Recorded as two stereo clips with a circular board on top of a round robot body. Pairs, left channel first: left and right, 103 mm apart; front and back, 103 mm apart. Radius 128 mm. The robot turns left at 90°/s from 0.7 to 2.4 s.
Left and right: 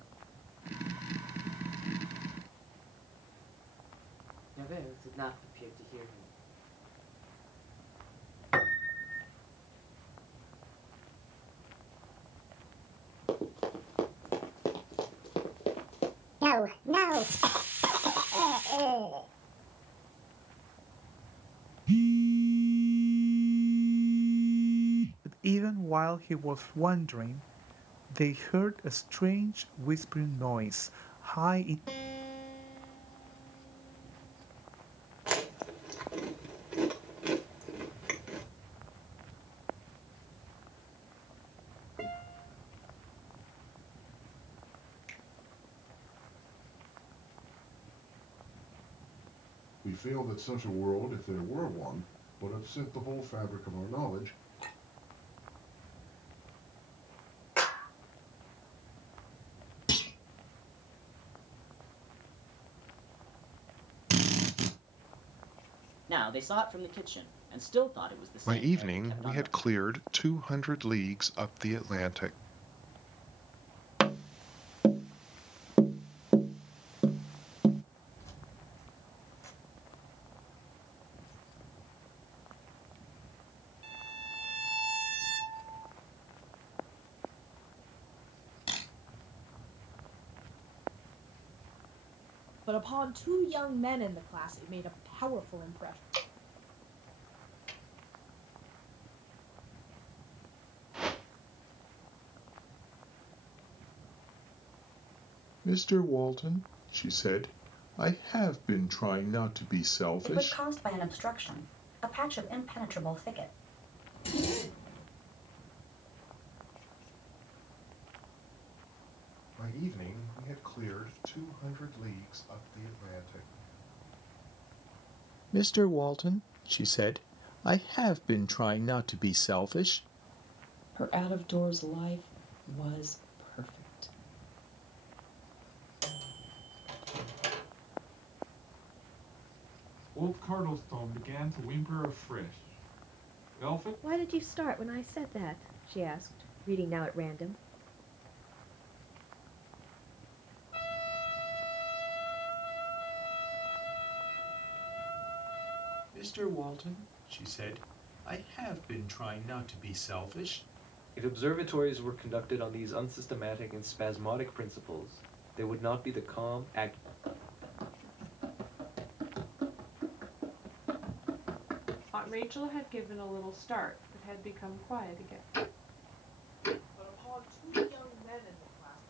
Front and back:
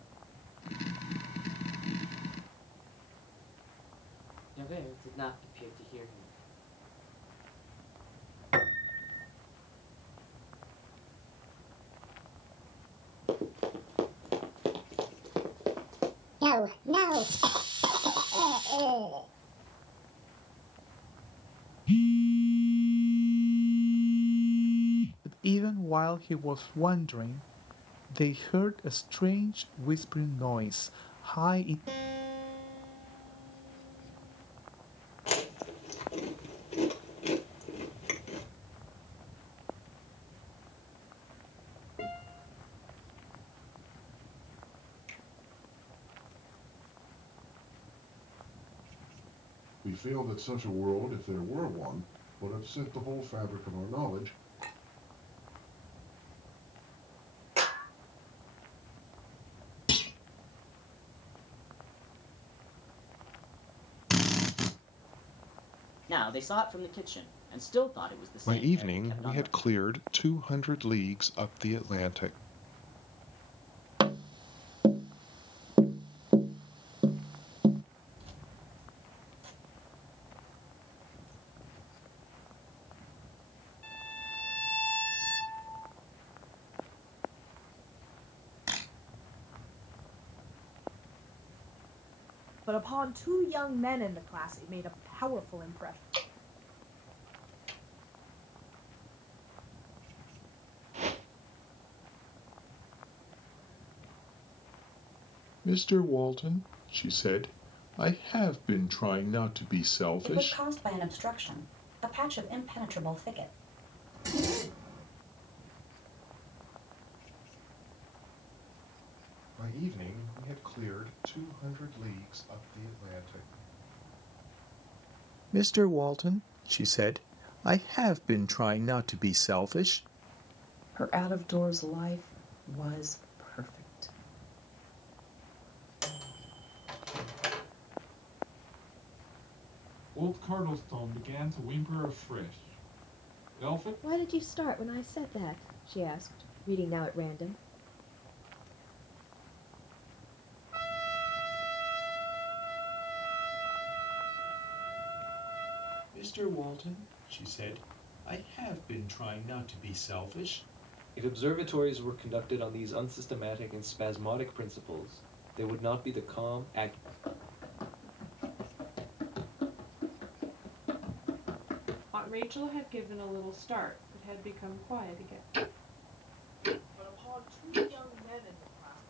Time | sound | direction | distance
4.6 | a man speaking | 25° right | 2.5 m
8.5 | a piano | 175° left | 2.5 m
13.3 | running footsteps | 175° right | 2 m
16.4 | a cough | 160° right | 1.3 m
21.9 | a phone buzzing | 35° right | 1.2 m
25.2 | a man speaking | 30° right | 0.8 m
31.9 | a guitar | 170° left | 5 m
35.3 | chewing | 10° right | 2.5 m
42.0 | a guitar | straight ahead | 3 m
45.1 | a finger snap | 175° left | 5.5 m
49.8 | a man speaking | 145° left | 4.5 m
54.6 | a clink | 125° left | 3 m
57.6 | a clap | 170° left | 3.5 m
59.9 | a clunk | 40° left | 1.9 m
64.1 | a drill | 90° right | 1.0 m
66.1 | a man speaking | 50° right | 2.5 m
68.5 | a man speaking | straight ahead | 0.6 m
74.0 | tapping | 175° right | 0.7 m
78.2 | keys jangling | 155° left | 3.5 m
83.8 | a violin | 75° right | 1.3 m
88.7 | a camera shutter | 120° left | 3.5 m
92.7 | a woman speaking | 115° right | 1.2 m
96.1 | dripping | 145° right | 2 m
97.7 | a snare drum | 165° left | 5.5 m
100.9 | a whoosh | 175° right | 0.8 m
105.7 | a man speaking | 40° left | 1.4 m
110.2 | a woman speaking | 165° left | 5.5 m
114.1 | a zipper | 125° left | 2.5 m
119.6 | a man speaking | 145° left | 4.5 m
125.5 | a man speaking | 130° left | 0.6 m
131.0 | a woman speaking | 60° left | 1.9 m
136.0 | a microwave | 95° right | 1.9 m
140.2 | a man speaking | 160° right | 3.5 m
144.0 | a woman speaking | 20° right | 1.1 m
150.7 | a trumpet | 120° left | 3.5 m
156.1 | a man speaking | straight ahead | 3.5 m
161.2 | a man speaking | 165° right | 3 m
167.1 | running footsteps | 70° right | 3.5 m
172.1 | a woman speaking | 170° left | 5 m
175.5 | ticking | 160° left | 5 m
177.0 | a woman speaking | 160° left | 4.5 m